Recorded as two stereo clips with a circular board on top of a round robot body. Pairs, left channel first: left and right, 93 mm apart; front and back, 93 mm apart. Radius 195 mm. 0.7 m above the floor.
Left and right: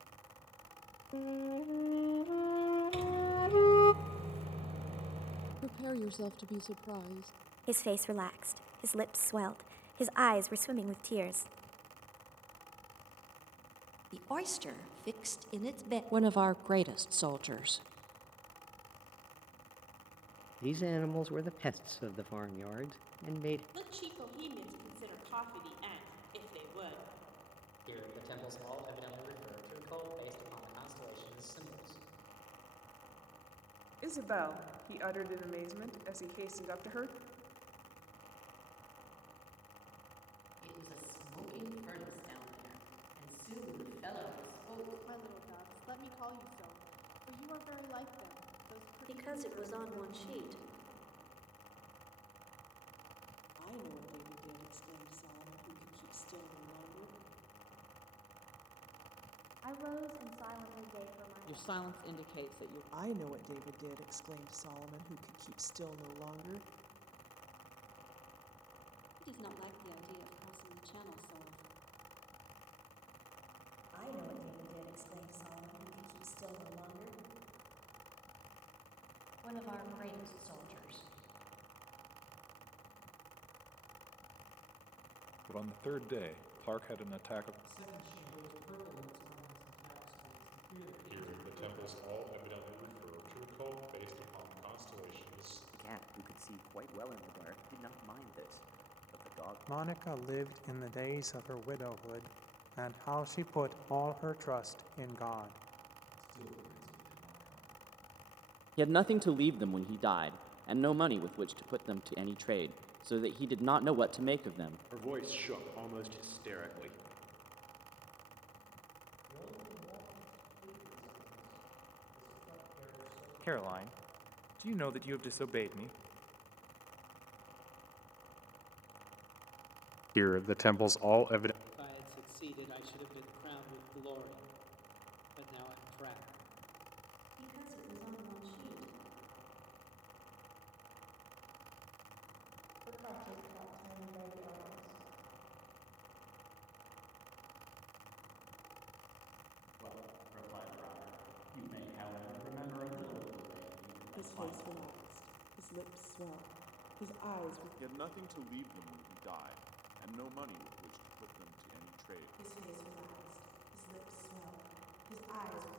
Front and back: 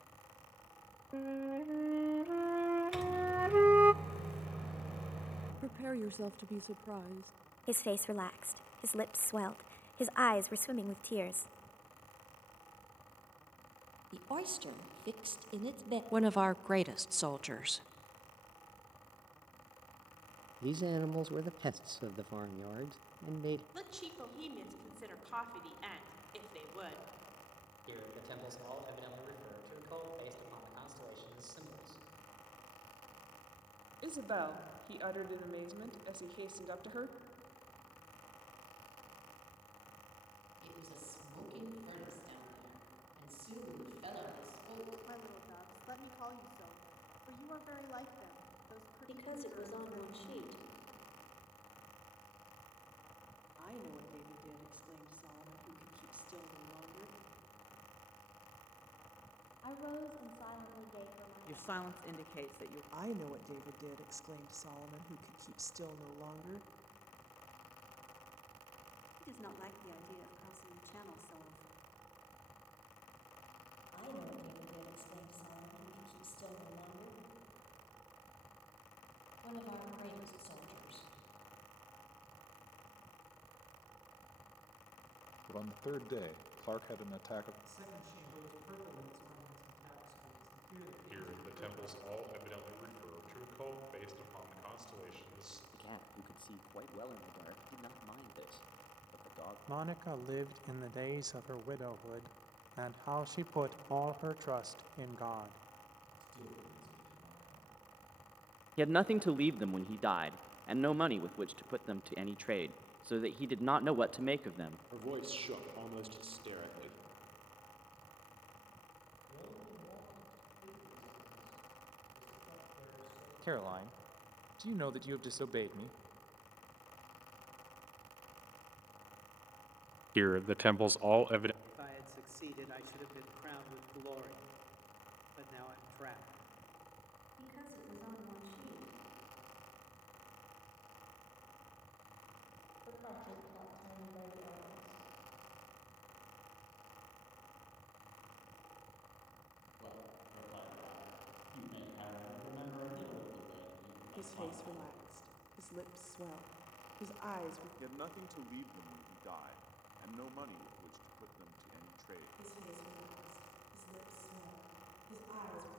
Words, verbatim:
Prepare yourself to be surprised. His face relaxed. His lips swelled. His eyes were swimming with tears. The oyster fixed in its bed. One of our greatest soldiers. These animals were the pests of the farmyards and made... Let cheap Bohemians consider coffee the end, if they would. Here, the temples all evidently refer to a cult based upon the constellation's symbols. Isabel, he uttered in amazement as he hastened up to her. It was a smoking furnace down there, and soon fell out of smoke. My little doves, let me call you so, for you are very like them. Those pretty because it was on one sheet. I know what they did, exclaimed Solomon, who could keep still no longer. I rose and silently gave her my Your silence indicates that you... I know what David did, exclaimed Solomon, who could keep still no longer. He does not like the idea of crossing the channel so often. I know what David did, exclaimed Solomon, who could keep still no longer. One of our greatest soldiers. But on the third day, Clark had an attack of... Second shadow was purple in its ornaments and tapestries. Here, the temples all evidently refer to a cult based upon the constellations. The cat, who could see quite well in the dark, did not mind this. But the dog... Monica lived in the days of her widowhood, and how she put all her trust in God. He had nothing to leave them when he died, and no money with which to put them to any trade, so that he did not know what to make of them. Her voice shook almost hysterically. Caroline, do you know that you have disobeyed me? Here, the temples all evident. If I had succeeded, I should have been crowned with glory, but now I'm trapped. Because it was on one sheet. The project caught tiny by the arms. Well, replied Robert, you may, however, remember a little of the way. His face relaxed. His lips swelled. His eyes were... He had nothing to leave them when he died, and no money with which to put them to any trade. His face relaxed. His lips swelled. His eyes were...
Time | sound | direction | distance
1.1 | a flute | 110° left | 0.6 m
2.9 | a microwave | 95° right | 3.5 m
5.6 | a woman speaking | 115° left | 0.6 m
7.7 | a woman speaking | 45° right | 0.5 m
14.1 | a woman speaking | straight behind | 1.6 m
16.1 | a woman speaking | 95° right | 0.6 m
20.6 | a man speaking | 165° left | 0.5 m
23.7 | a woman speaking | 95° right | 3.5 m
27.9 | a man speaking | 135° left | 4.5 m
34.0 | a woman speaking | 150° right | 1.9 m
40.6 | a woman speaking | 165° left | 6.5 m
45.1 | a woman speaking | 50° left | 2 m
49.1 | a woman speaking | 5° right | 3 m
53.6 | a woman speaking | 105° left | 3 m
59.6 | a woman speaking | 35° right | 1.8 m
61.5 | a woman speaking | 65° left | 0.9 m
62.9 | a woman speaking | 130° right | 1.3 m
69.2 | a woman speaking | 65° left | 2.5 m
73.9 | a woman speaking | 25° right | 5 m
79.4 | a woman speaking | 10° left | 5.5 m
85.5 | a man speaking | 25° left | 0.8 m
87.6 | a man speaking | 120° left | 9.5 m
91.1 | a man speaking | 95° right | 3.5 m
95.7 | a man speaking | 30° left | 1.4 m
99.7 | a man speaking | 140° left | 0.7 m
106.2 | a man speaking | 145° right | 6.5 m
108.8 | a man speaking | 105° right | 0.5 m
114.9 | a man speaking | 165° right | 2.5 m
119.3 | a man speaking | 30° left | 5 m
123.4 | a man speaking | 155° left | 0.9 m
130.2 | a man speaking | 120° left | 0.5 m
131.6 | a man speaking | 115° left | 2 m
137.4 | a woman speaking | 110° right | 6.5 m
142.9 | a woman speaking | 45° right | 4.5 m
149.8 | a man speaking | 25° left | 6.5 m
154.2 | a woman speaking | 85° left | 1.3 m
157.8 | a man speaking | 135° right | 1.2 m
162.4 | a woman speaking | 175° left | 9 m